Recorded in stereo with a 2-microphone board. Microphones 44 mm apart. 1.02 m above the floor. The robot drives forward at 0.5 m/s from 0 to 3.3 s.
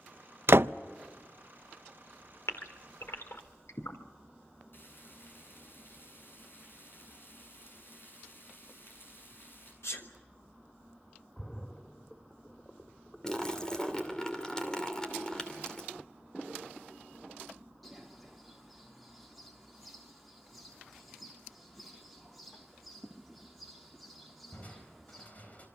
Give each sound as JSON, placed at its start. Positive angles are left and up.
{"t": 0.5, "sound": "a door slam", "side_deg": -60, "distance_m": 0.6}
{"t": 2.5, "sound": "a gasp", "side_deg": 85, "distance_m": 2.5}
{"t": 4.7, "sound": "frying", "side_deg": 50, "distance_m": 8.0}
{"t": 9.8, "sound": "a sneeze", "side_deg": 80, "distance_m": 3.0}
{"t": 11.4, "sound": "a splash", "side_deg": 15, "distance_m": 2.0}
{"t": 13.2, "sound": "a splash", "side_deg": 15, "distance_m": 3.0}
{"t": 17.8, "sound": "a bird", "side_deg": 0, "distance_m": 3.0}
{"t": 24.5, "sound": "crushing", "side_deg": 35, "distance_m": 4.0}